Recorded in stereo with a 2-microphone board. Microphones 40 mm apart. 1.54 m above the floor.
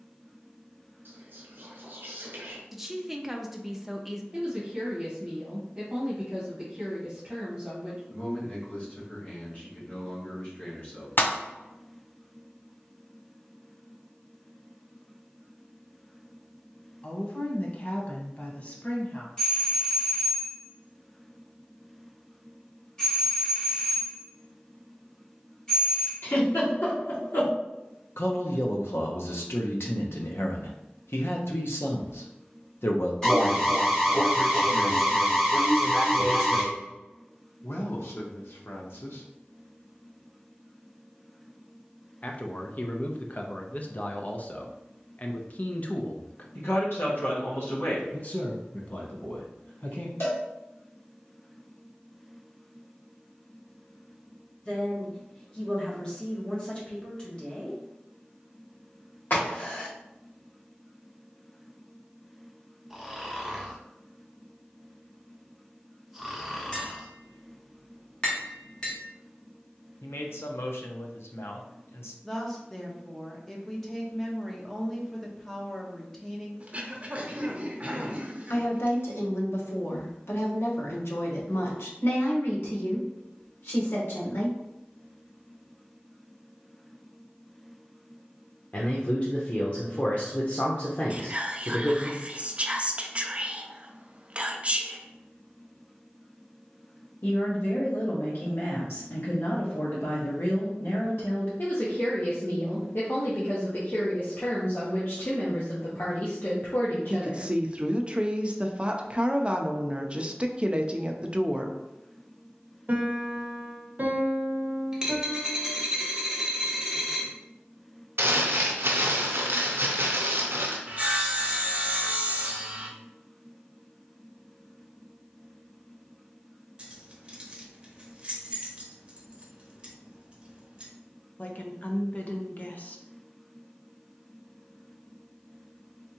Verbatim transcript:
Did she think I was to be so eas It was a curious meal, if only because of the curious terms on which The moment Nicholas took her hand, she could no longer restrain herself. Over in the cabin by the spring house. Connell Yellowclaw was a sturdy tenant in Erin. He had three sons. Their wealth Well, said Miss Frances. Afterward, he removed the cover of this dial also, and with keen tool... He caught himself drawing almost away. But, sir, replied the boy, I came... Then he will have received one such paper today? He made some motion with his mouth. And Thus, therefore, if we take memory only for the power of retaining... I have been to England before, but have never enjoyed it much. May I read to you? She said gently. And they flew to the fields and forests with songs of thanks. You know, to your the good life is just a dream, don't you? He earned very little making maps and could not afford to buy the real, narrow-tailed... It was a curious meal, if only because of the curious terms on which two members of the party stood toward each he other. He could see through the trees the fat caravan owner gesticulating at the door. Like an unbidden guest.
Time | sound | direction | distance
1.1 | whispering | 55° right (ahead or behind) | 0.7 m
2.7 | a woman speaking | 5° right (ahead or behind) | 0.6 m
4.3 | a woman speaking | 15° right (ahead or behind) | 1.3 m
8.1 | a man speaking | 35° left (ahead or behind) | 1.6 m
11.2 | a pop | 55° left (ahead or behind) | 0.7 m
17.0 | a woman speaking | 45° left (ahead or behind) | 1.2 m
19.4 | a doorbell | 15° left (ahead or behind) | 1.6 m
26.2 | a giggle | 75° left (ahead or behind) | 2 m
28.2 | a man speaking | 75° left (ahead or behind) | 0.8 m
33.2 | an alarm | 20° left (ahead or behind) | 1.9 m
37.6 | a man speaking | 70° left (ahead or behind) | 0.9 m
42.2 | a man speaking | 40° left (ahead or behind) | 0.6 m
46.5 | a man speaking | 65° left (ahead or behind) | 1.4 m
48.1 | a man speaking | 45° left (ahead or behind) | 1.2 m
50.2 | a cowbell | 80° left | 1.6 m
54.6 | a woman speaking | 20° left (ahead or behind) | 1.4 m
59.3 | a crack | 50° left (ahead or behind) | 2 m
62.9 | snoring | 5° right (ahead or behind) | 0.9 m
66.7 | tapping | 25° left (ahead or behind) | 1.4 m
70.0 | a man speaking | 85° left | 0.7 m
72.2 | a woman speaking | 5° left (ahead or behind) | 0.9 m
76.6 | throat clearing | 35° right (ahead or behind) | 0.6 m
78.5 | a woman speaking | 85° left | 1.0 m
82.0 | a woman speaking | 70° left (ahead or behind) | 1.4 m
88.7 | a man speaking | 45° left (ahead or behind) | 0.6 m
91.1 | whispering | 30° right (ahead or behind) | 0.6 m
97.2 | a woman speaking | 75° left (ahead or behind) | 1.1 m
101.6 | a woman speaking | 55° left (ahead or behind) | 0.8 m
107.1 | a woman speaking | 30° right (ahead or behind) | 0.5 m
112.9 | a piano | 45° right (ahead or behind) | 0.8 m
114.9 | a dropped coin | 15° right (ahead or behind) | 0.9 m
118.2 | crumpling | 70° right (ahead or behind) | 0.6 m
120.9 | sawing | 45° right (ahead or behind) | 0.8 m
126.8 | keys jangling | 25° right (ahead or behind) | 0.9 m
131.4 | a woman speaking | 40° left (ahead or behind) | 0.6 m